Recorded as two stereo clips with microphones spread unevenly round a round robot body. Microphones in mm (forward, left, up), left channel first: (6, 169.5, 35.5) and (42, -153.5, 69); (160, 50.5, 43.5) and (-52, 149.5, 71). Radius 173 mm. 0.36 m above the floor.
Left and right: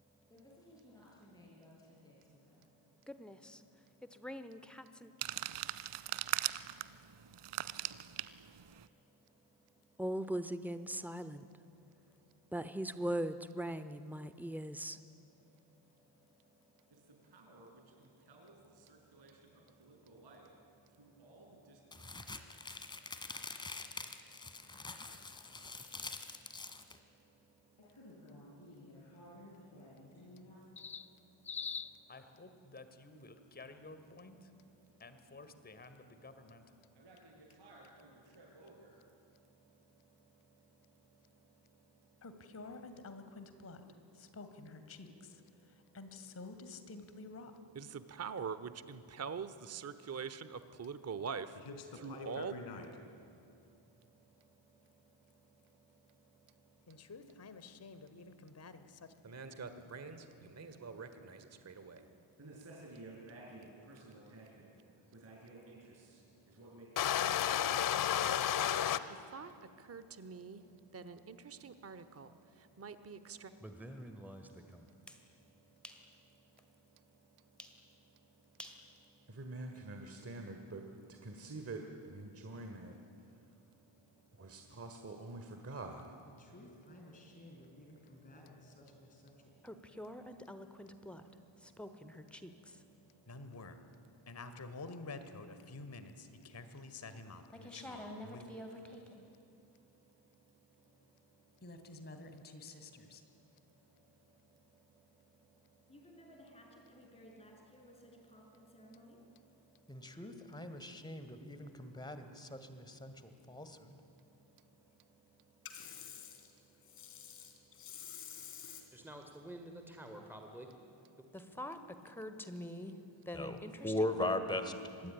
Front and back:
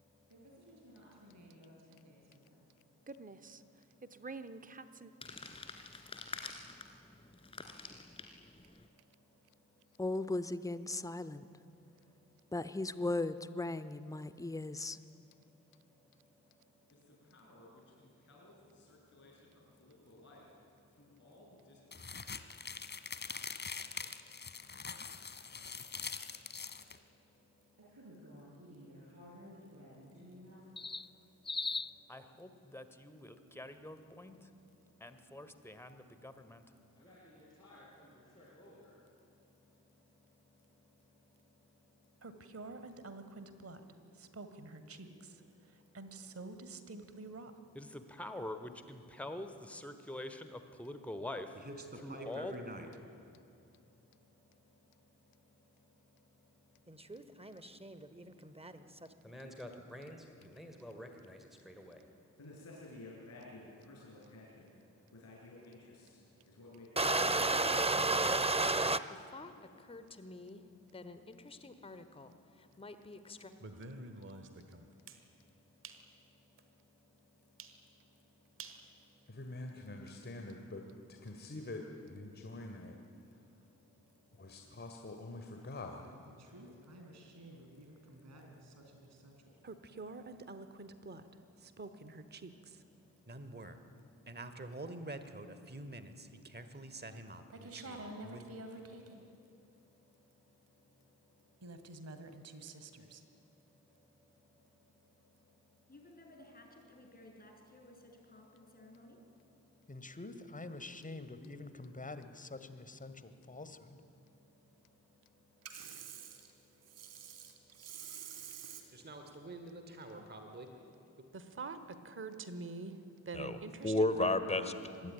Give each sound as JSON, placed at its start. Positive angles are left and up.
{"t": 0.3, "sound": "a woman speaking", "azimuth_deg": 175, "distance_m": 8.0}
{"t": 3.1, "sound": "a woman speaking", "azimuth_deg": 170, "distance_m": 1.0}
{"t": 5.2, "sound": "crumpling", "azimuth_deg": -100, "distance_m": 0.7}
{"t": 10.0, "sound": "a woman speaking", "azimuth_deg": 10, "distance_m": 0.8}
{"t": 16.9, "sound": "a man speaking", "azimuth_deg": -75, "distance_m": 6.0}
{"t": 21.9, "sound": "a crack", "azimuth_deg": 20, "distance_m": 1.5}
{"t": 27.8, "sound": "a woman speaking", "azimuth_deg": 140, "distance_m": 8.0}
{"t": 30.8, "sound": "a bird", "azimuth_deg": 35, "distance_m": 0.6}
{"t": 32.1, "sound": "a woman speaking", "azimuth_deg": 45, "distance_m": 2.0}
{"t": 37.0, "sound": "a man speaking", "azimuth_deg": -100, "distance_m": 7.5}
{"t": 42.2, "sound": "a woman speaking", "azimuth_deg": 140, "distance_m": 2.0}
{"t": 47.8, "sound": "a man speaking", "azimuth_deg": -100, "distance_m": 1.1}
{"t": 51.5, "sound": "a man speaking", "azimuth_deg": 105, "distance_m": 4.0}
{"t": 56.9, "sound": "a man speaking", "azimuth_deg": 90, "distance_m": 1.7}
{"t": 59.2, "sound": "a man speaking", "azimuth_deg": -110, "distance_m": 2.0}
{"t": 62.4, "sound": "a man speaking", "azimuth_deg": -40, "distance_m": 6.5}
{"t": 67.0, "sound": "crushing", "azimuth_deg": 85, "distance_m": 0.9}
{"t": 69.1, "sound": "a woman speaking", "azimuth_deg": -65, "distance_m": 1.3}
{"t": 73.6, "sound": "a man speaking", "azimuth_deg": -170, "distance_m": 1.4}
{"t": 75.1, "sound": "a finger snap", "azimuth_deg": 180, "distance_m": 1.7}
{"t": 79.3, "sound": "a man speaking", "azimuth_deg": -45, "distance_m": 1.9}
{"t": 86.2, "sound": "a man speaking", "azimuth_deg": 160, "distance_m": 5.0}
{"t": 89.6, "sound": "a woman speaking", "azimuth_deg": 175, "distance_m": 1.1}
{"t": 93.3, "sound": "a man speaking", "azimuth_deg": 115, "distance_m": 1.9}
{"t": 97.5, "sound": "a woman speaking", "azimuth_deg": 180, "distance_m": 2.5}
{"t": 101.6, "sound": "a woman speaking", "azimuth_deg": 155, "distance_m": 2.0}
{"t": 105.9, "sound": "a woman speaking", "azimuth_deg": 25, "distance_m": 6.0}
{"t": 109.9, "sound": "a man speaking", "azimuth_deg": 25, "distance_m": 1.9}
{"t": 115.7, "sound": "a running tap", "azimuth_deg": 145, "distance_m": 3.0}
{"t": 118.9, "sound": "a man speaking", "azimuth_deg": -170, "distance_m": 1.9}
{"t": 121.3, "sound": "a woman speaking", "azimuth_deg": 175, "distance_m": 1.4}
{"t": 123.3, "sound": "a man speaking", "azimuth_deg": 25, "distance_m": 1.8}